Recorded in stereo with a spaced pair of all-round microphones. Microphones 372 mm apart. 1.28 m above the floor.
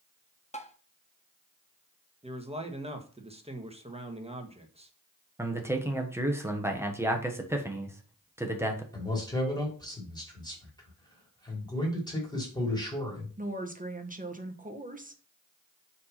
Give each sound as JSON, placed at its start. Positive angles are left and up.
{"t": 0.5, "sound": "tapping", "side_deg": 20, "distance_m": 0.7}
{"t": 2.2, "sound": "a man speaking", "side_deg": -15, "distance_m": 1.2}
{"t": 5.4, "sound": "a man speaking", "side_deg": -5, "distance_m": 1.0}
{"t": 8.9, "sound": "a man speaking", "side_deg": 10, "distance_m": 3.0}
{"t": 13.4, "sound": "a woman speaking", "side_deg": -25, "distance_m": 1.1}